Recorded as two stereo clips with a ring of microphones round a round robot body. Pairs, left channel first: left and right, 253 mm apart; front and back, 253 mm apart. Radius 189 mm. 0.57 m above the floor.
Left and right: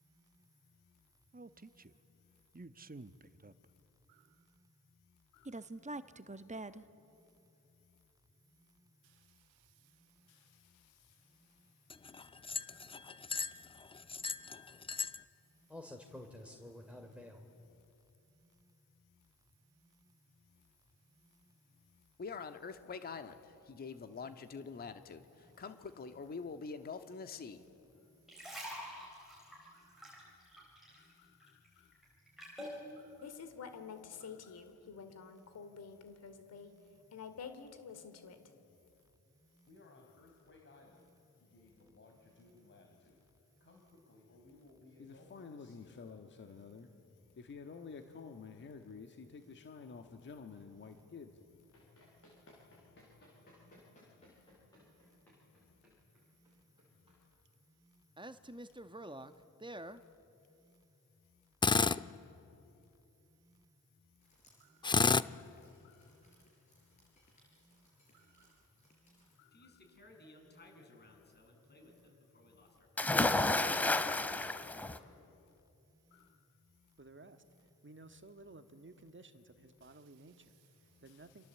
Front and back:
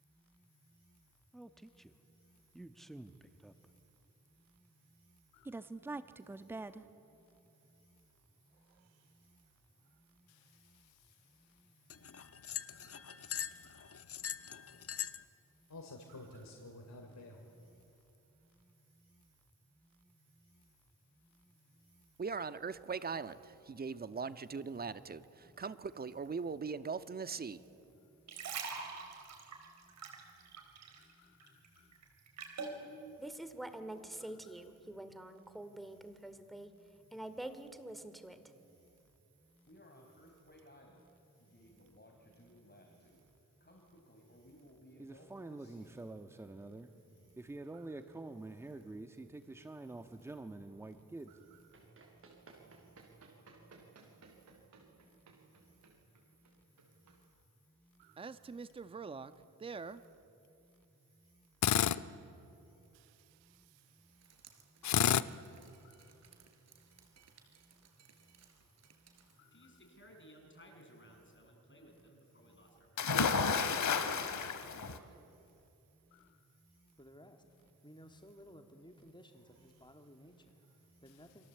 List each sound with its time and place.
1.3 s a man speaking: 85° right, 0.7 m
5.5 s a woman speaking: 110° right, 0.6 m
11.9 s cutlery clinking: 20° left, 0.8 m
15.7 s a man speaking: 5° right, 2 m
22.2 s a man speaking: 135° left, 1.0 m
28.3 s a splash: straight behind, 4 m
33.2 s a woman speaking: 90° left, 2 m
39.7 s a man speaking: 50° left, 3.5 m
45.0 s a man speaking: 105° left, 1.2 m
51.7 s running footsteps: 140° left, 7 m; by 57.2 s 165° right, 6.5 m
58.2 s a man speaking: 140° right, 0.6 m
61.6 s a drill: 15° left, 0.6 m
64.2 s dripping: 160° left, 3.5 m
69.5 s a man speaking: 40° left, 5.5 m
73.0 s a splash: 5° left, 1.4 m
77.0 s a man speaking: 70° right, 1.3 m